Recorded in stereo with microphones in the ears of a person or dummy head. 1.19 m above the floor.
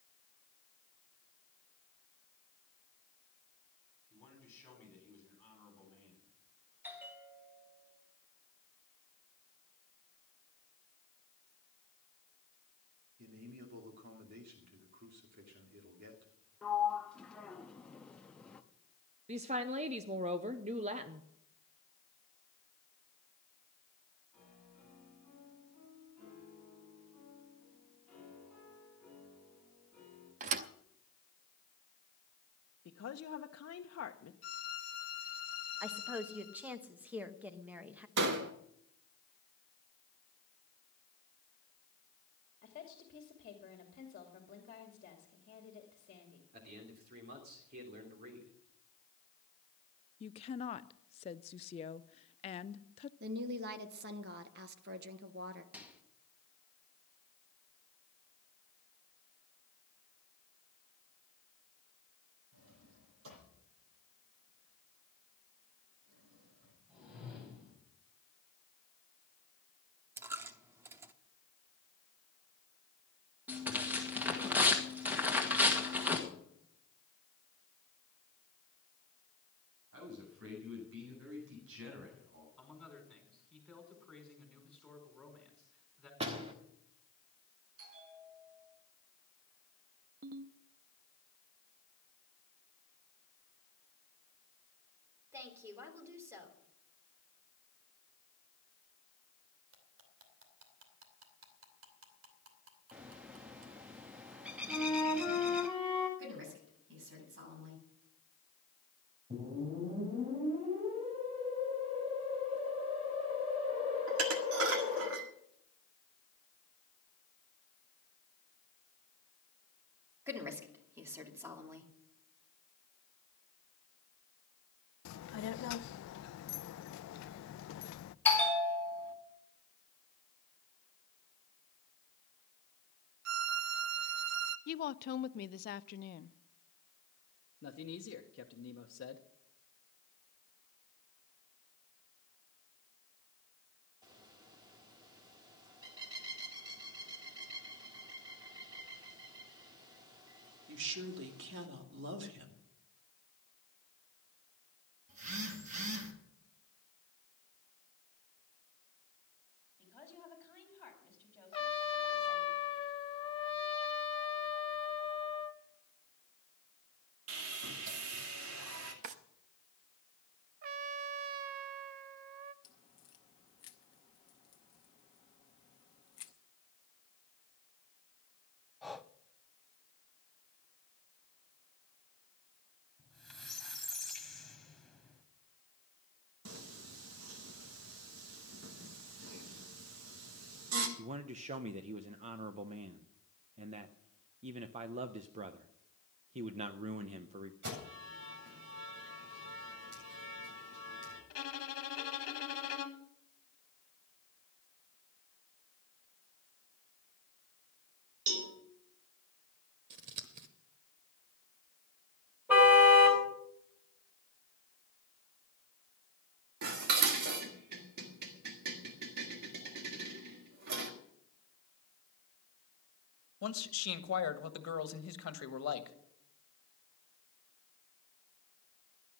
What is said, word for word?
He wanted to show me that he was an honorable man. In amiable accommodation to the crucifixion it'll get. These fine ladies, moreover, knew Latin. Because you have a kind heart. I suppose you have chances here of getting married. I fetched a piece of paper and a pencil from Blinkiron's desk and handed it to Sandy. At the end of three months, he had learned to read. You cannot, said Susio, and... The newly lighted sun god asked for a drink of water. I was afraid you would be a very degenerate at all. Among other things, he fell to praising a new historical romance that... Thank you, I will do so. Couldn't risk it, he asserted solemnly. Couldn't risk it, he asserted solemnly. I don't know. You walked home with me this afternoon. Nothing easier, Captain Nemo said. You surely cannot love him. Because you have a kind heart, Mister Joseph. He wanted to show me that he was an honorable man, and that, even if I loved his brother, he would not ruin him for... Re Once she inquired what the girls in his country were like.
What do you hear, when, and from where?
4.1 s a man speaking: 10° left (ahead or behind), 9.5 m
6.8 s a bell: 15° right (ahead or behind), 1.6 m
13.2 s a man speaking: 60° right (ahead or behind), 3 m
16.6 s a sliding door: centre (ahead or behind), 0.6 m
19.3 s a woman speaking: 30° right (ahead or behind), 0.7 m
24.3 s a piano: 5° left (ahead or behind), 9.5 m
30.4 s a thud: 40° right (ahead or behind), 0.7 m
32.9 s a woman speaking: 70° left (ahead or behind), 0.9 m
34.4 s a violin: 35° left (ahead or behind), 3 m
35.8 s a woman speaking: 10° right (ahead or behind), 1.1 m
38.2 s a door slam: 65° right (ahead or behind), 1.1 m
42.6 s a woman speaking: 45° left (ahead or behind), 2.5 m
46.5 s a man speaking: 50° right (ahead or behind), 3 m
50.2 s a woman speaking: 30° left (ahead or behind), 0.5 m
53.2 s a woman speaking: 50° right (ahead or behind), 1.2 m
55.7 s a microwave: 10° right (ahead or behind), 1.7 m
62.5 s a drawer: 80° right, 9.5 m
66.9 s a whoosh: 5° right (ahead or behind), 8 m
70.2 s a dropped coin: 15° right (ahead or behind), 0.8 m
73.5 s tearing paper: 15° right (ahead or behind), 2.0 m
79.9 s a man speaking: 75° right (ahead or behind), 8 m
82.6 s a man speaking: 5° right (ahead or behind), 5 m
86.2 s a door slam: 35° right (ahead or behind), 1.5 m
87.8 s a bell: 85° right, 6 m
90.2 s a ringtone: 50° right (ahead or behind), 0.8 m
95.3 s a woman speaking: 15° right (ahead or behind), 3.5 m
99.7 s cutlery clinking: 75° right (ahead or behind), 2.5 m
102.9 s a bird: 10° right (ahead or behind), 0.6 m
104.7 s a flute: 10° right (ahead or behind), 4 m
106.2 s a woman speaking: 70° right (ahead or behind), 7 m
109.3 s a whoosh: 35° right (ahead or behind), 7 m
114.1 s dishes clattering: 80° right, 1.8 m
120.3 s a woman speaking: 15° right (ahead or behind), 3 m
125.0 s a child speaking: 75° left (ahead or behind), 0.6 m
128.2 s a bell: 10° left (ahead or behind), 2 m
133.2 s a violin: 75° right (ahead or behind), 0.6 m
134.7 s a woman speaking: 50° left (ahead or behind), 0.6 m
137.6 s a man speaking: 60° left (ahead or behind), 1.1 m
144.0 s a bird: 25° right (ahead or behind), 2 m
150.7 s a woman speaking: 65° right (ahead or behind), 2.5 m
155.1 s a phone buzzing: 40° right (ahead or behind), 2.5 m
159.8 s a woman speaking: 10° left (ahead or behind), 6 m
161.5 s a trumpet: 25° left (ahead or behind), 1.4 m
167.3 s sawing: 85° right, 2.5 m
169.0 s a drawer: 50° right (ahead or behind), 0.8 m
170.6 s a trumpet: 55° right (ahead or behind), 0.5 m
172.6 s a crack: 25° left (ahead or behind), 0.9 m
178.8 s breathing: centre (ahead or behind), 0.6 m
183.0 s a squeak: centre (ahead or behind), 1.3 m
186.4 s singing: 65° right (ahead or behind), 1.7 m
191.0 s a man speaking: 40° right (ahead or behind), 0.5 m
197.6 s an alarm: 60° right (ahead or behind), 8 m
201.3 s a violin: 75° left (ahead or behind), 1.6 m
208.3 s a cowbell: 40° right (ahead or behind), 4 m
209.9 s scissors: 35° right (ahead or behind), 1.0 m
212.5 s a car horn: 10° right (ahead or behind), 3.5 m
216.6 s dishes clattering: 60° right (ahead or behind), 1.7 m
223.4 s a man speaking: 75° left (ahead or behind), 1.4 m